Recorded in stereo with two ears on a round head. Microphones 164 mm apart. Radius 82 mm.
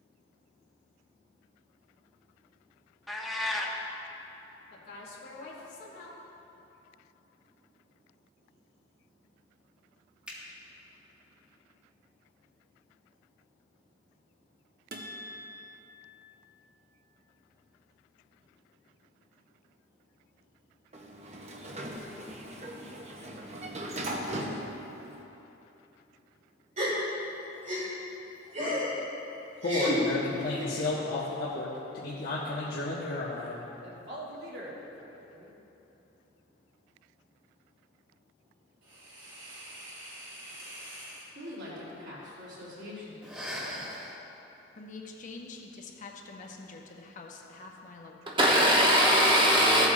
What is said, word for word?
But gotta square away somehow. Four, American plane sailed off upward to meet the oncoming German airliner. Follow the leader. Really like it, perhaps, for association. From the exchange, he dispatched a messenger to the house a half mile away.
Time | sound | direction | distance
3.1 | a cat meowing | centre (ahead or behind) | 0.8 m
4.7 | a woman speaking | 65° left (ahead or behind) | 2.5 m
10.3 | a finger snap | 5° right (ahead or behind) | 1.7 m
14.9 | a guitar | 50° right (ahead or behind) | 0.9 m
20.9 | a sliding door | 35° right (ahead or behind) | 0.7 m
26.8 | a gasp | 40° right (ahead or behind) | 2.5 m
29.6 | a man speaking | 50° left (ahead or behind) | 1.3 m
33.8 | a man speaking | 65° right (ahead or behind) | 2.5 m
38.8 | a hiss | 80° right | 3.5 m
41.4 | a woman speaking | 70° right (ahead or behind) | 3 m
43.2 | breathing | 5° right (ahead or behind) | 1.4 m
44.8 | a woman speaking | 40° left (ahead or behind) | 1.0 m
48.3 | a blender | 25° right (ahead or behind) | 1.0 m